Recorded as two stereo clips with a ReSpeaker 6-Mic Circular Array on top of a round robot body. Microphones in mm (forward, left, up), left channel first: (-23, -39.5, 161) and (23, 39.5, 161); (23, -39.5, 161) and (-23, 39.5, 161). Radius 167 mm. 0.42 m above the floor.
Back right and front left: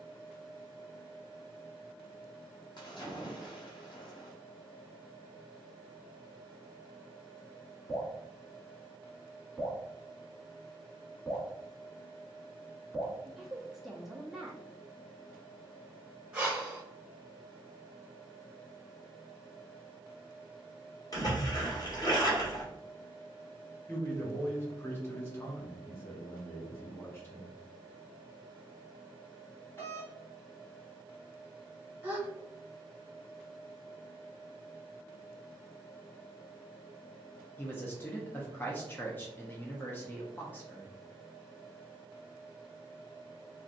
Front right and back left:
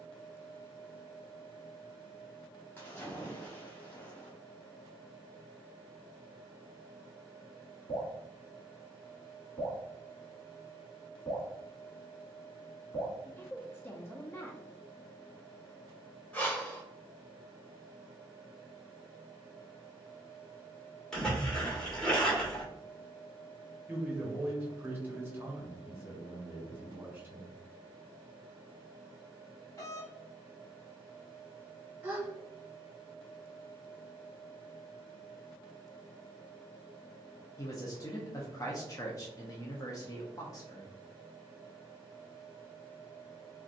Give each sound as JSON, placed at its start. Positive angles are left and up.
{"t": 2.8, "sound": "a splash", "azimuth_deg": -120, "distance_m": 1.9}
{"t": 7.9, "sound": "dripping", "azimuth_deg": -20, "distance_m": 1.6}
{"t": 13.2, "sound": "a woman speaking", "azimuth_deg": -25, "distance_m": 0.9}
{"t": 16.3, "sound": "breathing", "azimuth_deg": -5, "distance_m": 1.5}
{"t": 21.1, "sound": "a splash", "azimuth_deg": -140, "distance_m": 1.6}
{"t": 23.9, "sound": "a man speaking", "azimuth_deg": 180, "distance_m": 1.6}
{"t": 29.8, "sound": "a doorbell", "azimuth_deg": -80, "distance_m": 1.7}
{"t": 32.0, "sound": "a gasp", "azimuth_deg": 90, "distance_m": 1.5}
{"t": 37.6, "sound": "a man speaking", "azimuth_deg": -65, "distance_m": 0.8}